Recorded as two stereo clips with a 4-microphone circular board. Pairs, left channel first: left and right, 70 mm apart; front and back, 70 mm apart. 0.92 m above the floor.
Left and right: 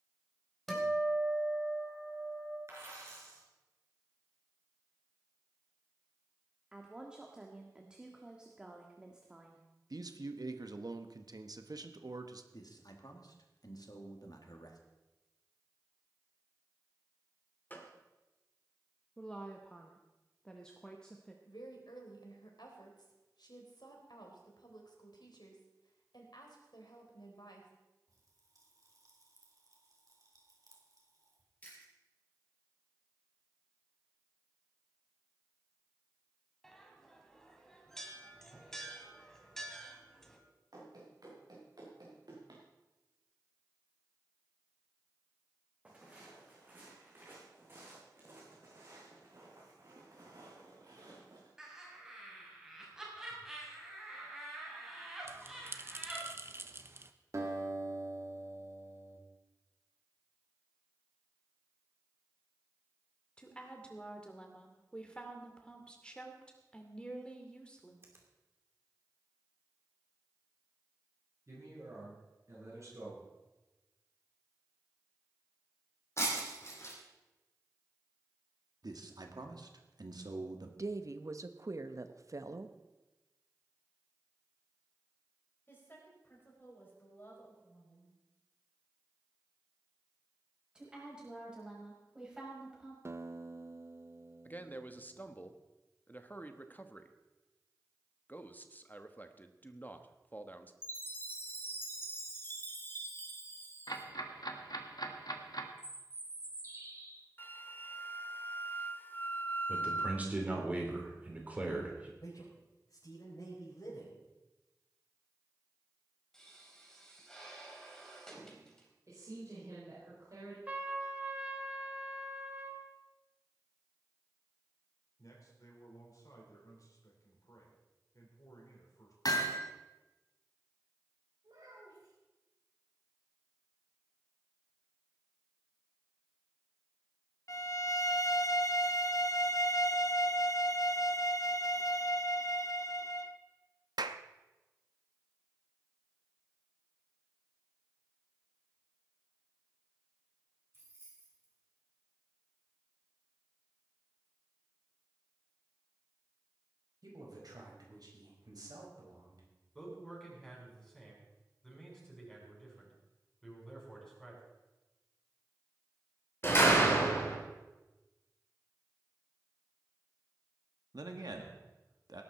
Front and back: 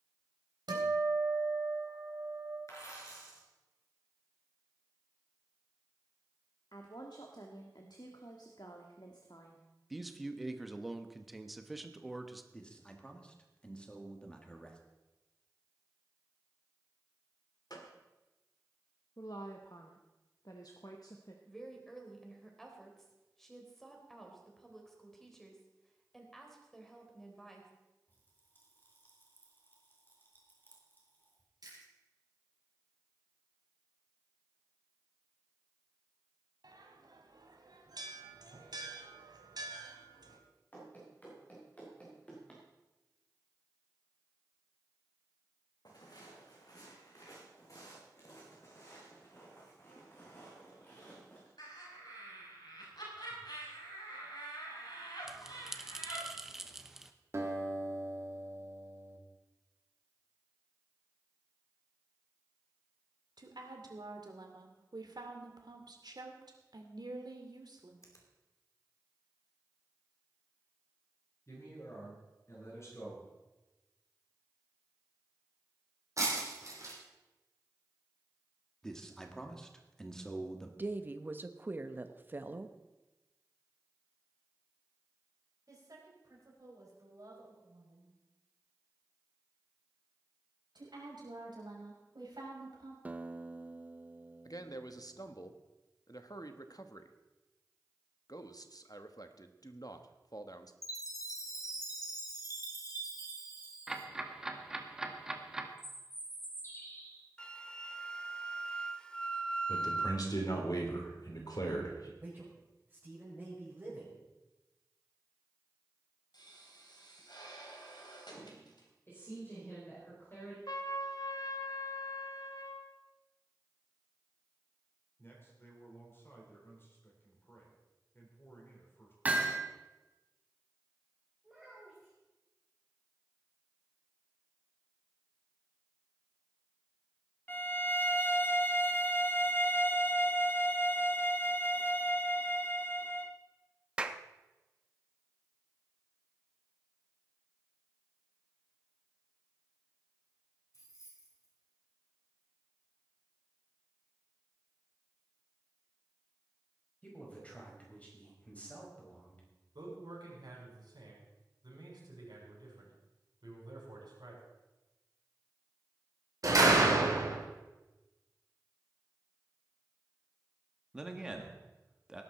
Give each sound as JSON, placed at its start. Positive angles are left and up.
{"t": 0.7, "sound": "a guitar", "azimuth_deg": 175, "distance_m": 4.0}
{"t": 2.7, "sound": "a dropped coin", "azimuth_deg": -45, "distance_m": 5.5}
{"t": 6.7, "sound": "a woman speaking", "azimuth_deg": -15, "distance_m": 1.5}
{"t": 9.9, "sound": "a man speaking", "azimuth_deg": -90, "distance_m": 1.2}
{"t": 12.5, "sound": "a man speaking", "azimuth_deg": 75, "distance_m": 2.0}
{"t": 17.7, "sound": "a gunshot", "azimuth_deg": 25, "distance_m": 1.8}
{"t": 19.2, "sound": "a woman speaking", "azimuth_deg": 10, "distance_m": 1.1}
{"t": 21.4, "sound": "a woman speaking", "azimuth_deg": 85, "distance_m": 3.5}
{"t": 28.1, "sound": "a pop", "azimuth_deg": -60, "distance_m": 3.5}
{"t": 31.6, "sound": "chewing", "azimuth_deg": 155, "distance_m": 5.5}
{"t": 36.6, "sound": "a bell", "azimuth_deg": 170, "distance_m": 1.9}
{"t": 40.7, "sound": "running footsteps", "azimuth_deg": -65, "distance_m": 6.5}
{"t": 45.9, "sound": "footsteps", "azimuth_deg": -20, "distance_m": 5.0}
{"t": 51.6, "sound": "laughter", "azimuth_deg": -10, "distance_m": 6.5}
{"t": 55.3, "sound": "a bell", "azimuth_deg": -100, "distance_m": 0.9}
{"t": 57.3, "sound": "a guitar", "azimuth_deg": -130, "distance_m": 2.5}
{"t": 63.4, "sound": "a woman speaking", "azimuth_deg": 165, "distance_m": 2.5}
{"t": 68.0, "sound": "a finger snap", "azimuth_deg": -40, "distance_m": 2.5}
{"t": 71.5, "sound": "a man speaking", "azimuth_deg": -50, "distance_m": 9.5}
{"t": 76.2, "sound": "breaking glass", "azimuth_deg": 135, "distance_m": 4.5}
{"t": 78.8, "sound": "a man speaking", "azimuth_deg": -80, "distance_m": 1.9}
{"t": 80.8, "sound": "a woman speaking", "azimuth_deg": -120, "distance_m": 1.0}
{"t": 85.7, "sound": "a woman speaking", "azimuth_deg": 145, "distance_m": 5.0}
{"t": 90.8, "sound": "a woman speaking", "azimuth_deg": -170, "distance_m": 6.5}
{"t": 93.0, "sound": "a guitar", "azimuth_deg": -120, "distance_m": 0.6}
{"t": 94.5, "sound": "a man speaking", "azimuth_deg": 25, "distance_m": 1.1}
{"t": 100.8, "sound": "a chime", "azimuth_deg": 30, "distance_m": 1.8}
{"t": 103.9, "sound": "ticking", "azimuth_deg": 100, "distance_m": 1.5}
{"t": 105.8, "sound": "a bird", "azimuth_deg": -55, "distance_m": 3.5}
{"t": 107.4, "sound": "a flute", "azimuth_deg": 65, "distance_m": 0.6}
{"t": 109.7, "sound": "a man speaking", "azimuth_deg": -25, "distance_m": 4.0}
{"t": 112.2, "sound": "a man speaking", "azimuth_deg": 115, "distance_m": 5.5}
{"t": 116.3, "sound": "a pop", "azimuth_deg": 5, "distance_m": 3.0}
{"t": 119.1, "sound": "a woman speaking", "azimuth_deg": -55, "distance_m": 5.0}
{"t": 120.7, "sound": "a trumpet", "azimuth_deg": -20, "distance_m": 2.0}
{"t": 125.2, "sound": "a man speaking", "azimuth_deg": 55, "distance_m": 4.0}
{"t": 129.2, "sound": "hammering", "azimuth_deg": 110, "distance_m": 2.0}
{"t": 131.4, "sound": "a child speaking", "azimuth_deg": -90, "distance_m": 4.0}
{"t": 137.5, "sound": "a violin", "azimuth_deg": 60, "distance_m": 0.8}
{"t": 144.0, "sound": "a clap", "azimuth_deg": -105, "distance_m": 0.7}
{"t": 150.7, "sound": "keys jangling", "azimuth_deg": -35, "distance_m": 7.0}
{"t": 157.0, "sound": "a man speaking", "azimuth_deg": -70, "distance_m": 5.0}
{"t": 159.8, "sound": "a man speaking", "azimuth_deg": 170, "distance_m": 7.0}
{"t": 166.4, "sound": "a door slam", "azimuth_deg": 145, "distance_m": 3.0}
{"t": 170.9, "sound": "a man speaking", "azimuth_deg": -100, "distance_m": 1.5}